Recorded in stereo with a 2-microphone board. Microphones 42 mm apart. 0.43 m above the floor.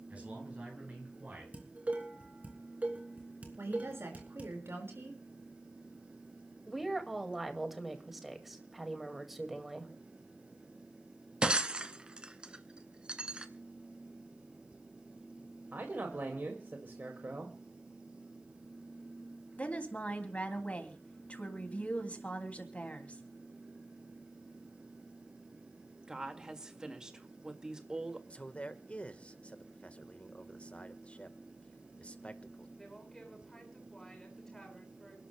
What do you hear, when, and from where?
0.1 s a man speaking: 30° right (ahead or behind), 7.5 m; by 1.4 s 35° right (ahead or behind), 8.5 m
1.5 s dishes clattering: 35° right (ahead or behind), 3.5 m
3.6 s a woman speaking: 80° right, 5.5 m
6.7 s a woman speaking: 5° right (ahead or behind), 2 m
11.4 s breaking glass: 25° right (ahead or behind), 1.1 m
15.7 s a man speaking: 55° right (ahead or behind), 2 m
19.6 s a woman speaking: 30° left (ahead or behind), 3 m
26.1 s a woman speaking: 15° right (ahead or behind), 1.7 m
28.3 s a man speaking: 30° left (ahead or behind), 1.4 m
32.8 s a woman speaking: 10° left (ahead or behind), 9 m